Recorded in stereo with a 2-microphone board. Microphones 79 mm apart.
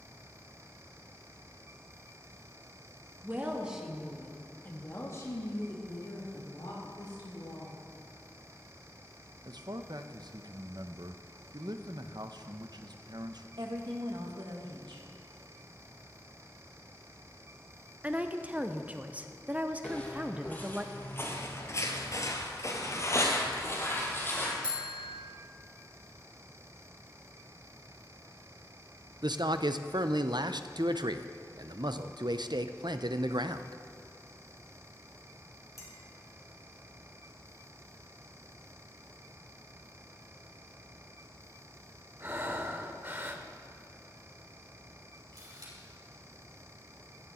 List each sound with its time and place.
3.2 s a woman speaking: 25° right (ahead or behind), 1.8 m; by 7.8 s 70° left (ahead or behind), 4.5 m
9.4 s a man speaking: 60° right (ahead or behind), 0.7 m
13.6 s a woman speaking: 70° right (ahead or behind), 1.6 m
18.0 s a woman speaking: 15° right (ahead or behind), 0.7 m
19.8 s footsteps: 15° left (ahead or behind), 2.5 m; by 24.5 s 25° left (ahead or behind), 2.5 m
24.6 s a buzzer: 75° left (ahead or behind), 2 m
29.2 s a man speaking: 65° right (ahead or behind), 0.5 m
35.8 s a clink: 40° left (ahead or behind), 1.6 m
42.2 s breathing: 30° right (ahead or behind), 0.9 m
45.3 s a camera shutter: 60° right (ahead or behind), 4.5 m